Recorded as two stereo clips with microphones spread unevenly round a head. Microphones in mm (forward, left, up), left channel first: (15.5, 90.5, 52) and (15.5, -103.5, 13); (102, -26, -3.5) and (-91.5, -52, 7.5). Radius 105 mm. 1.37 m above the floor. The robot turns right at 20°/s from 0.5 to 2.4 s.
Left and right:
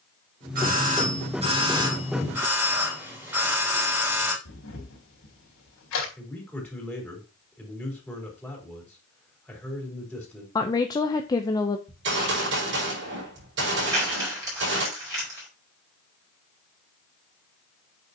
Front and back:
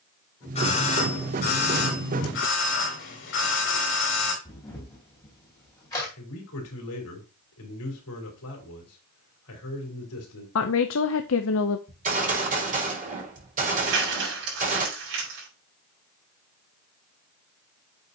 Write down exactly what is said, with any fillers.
A week or two later, in New Smyrna Flatwoods, I heard in the distance. Aunt Rachel had given a little.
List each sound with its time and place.
0.6 s a doorbell: 50° right, 3 m; by 4.3 s 10° right, 3 m
4.5 s a camera shutter: 85° left, 4 m
6.2 s a man speaking: 10° left, 3.5 m
10.6 s a woman speaking: 25° left, 0.6 m
11.9 s a gunshot: 125° right, 4.5 m
13.8 s crumpling: 165° right, 4.5 m